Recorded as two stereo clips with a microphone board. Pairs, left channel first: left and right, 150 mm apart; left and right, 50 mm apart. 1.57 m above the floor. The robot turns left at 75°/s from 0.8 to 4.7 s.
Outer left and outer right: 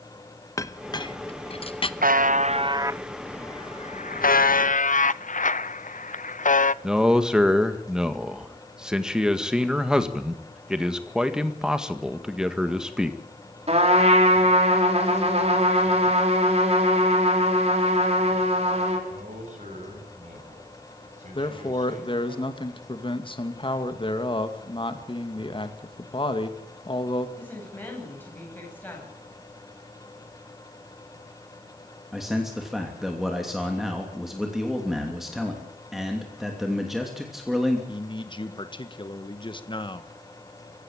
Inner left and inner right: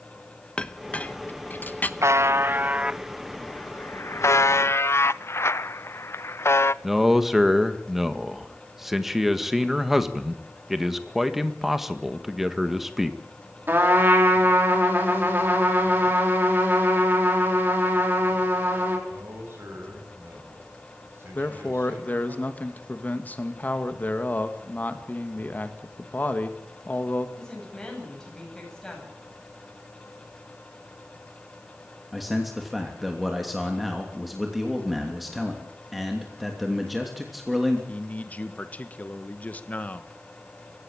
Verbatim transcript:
No, sir, no. Since she has seen her husband, it is quite impossible to get her to speak. Therefore, there is nothing to prevent some power thereof not being the act of the body, although it isn't manly to be fixed up. I sense the fact that what I saw now was what the old man was telling, and that the majestic swirling... We need you particularly just now.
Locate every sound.
0.6 s a clink: 20° left (ahead or behind), 0.8 m; by 1.9 s 35° left (ahead or behind), 0.8 m
2.0 s a buzzer: 90° right, 0.6 m; by 6.7 s 65° left, 0.6 m
6.8 s a man speaking: 5° right (ahead or behind), 1.7 m
13.7 s a trumpet: 45° right (ahead or behind), 4 m
19.1 s a man speaking: 55° right (ahead or behind), 7 m
21.4 s a man speaking: 35° left (ahead or behind), 2 m
27.4 s a woman speaking: 10° left (ahead or behind), 10 m
32.1 s a man speaking: centre (ahead or behind), 3 m
37.9 s a man speaking: 30° left (ahead or behind), 1.7 m